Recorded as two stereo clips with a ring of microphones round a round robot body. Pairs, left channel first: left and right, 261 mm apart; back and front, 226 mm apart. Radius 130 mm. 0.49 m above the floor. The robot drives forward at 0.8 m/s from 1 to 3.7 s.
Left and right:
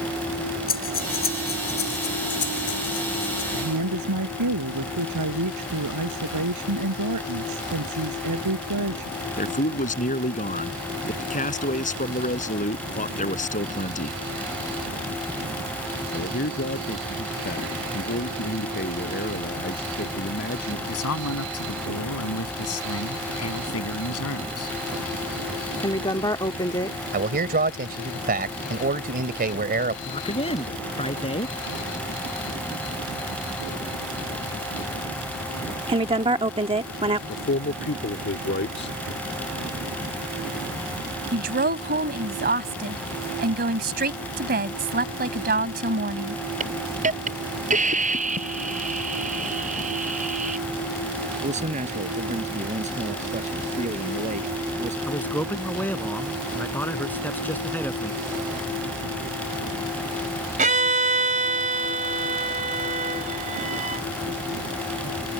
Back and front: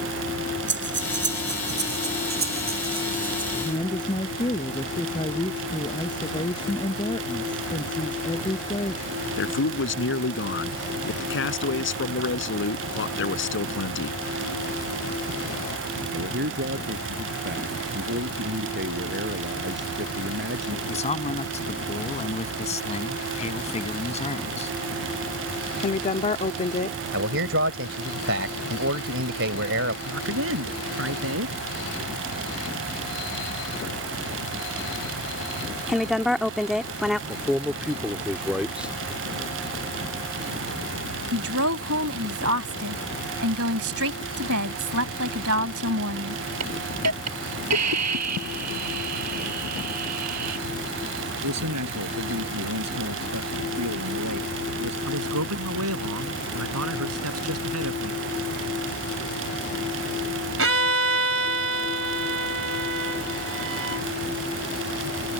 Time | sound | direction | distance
0.7 | breathing | 35° left | ?
3.5 | a woman speaking | 105° right | ?
9.4 | a man speaking | 150° left | ?
16.1 | a man speaking | 35° left | ?
20.9 | a man speaking | 120° left | ?
25.8 | a woman speaking | 150° left | ?
27.1 | a man speaking | 35° right | ?
30.1 | a man speaking | 20° left | ?
35.9 | a woman speaking | 85° right | ?
37.3 | a man speaking | 80° left | ?
41.3 | a woman speaking | 35° right | ?
46.6 | a hiss | 30° right | ?
51.4 | a man speaking | 25° right | ?
55.1 | a man speaking | 5° left | ?
60.6 | a violin | 30° right | ?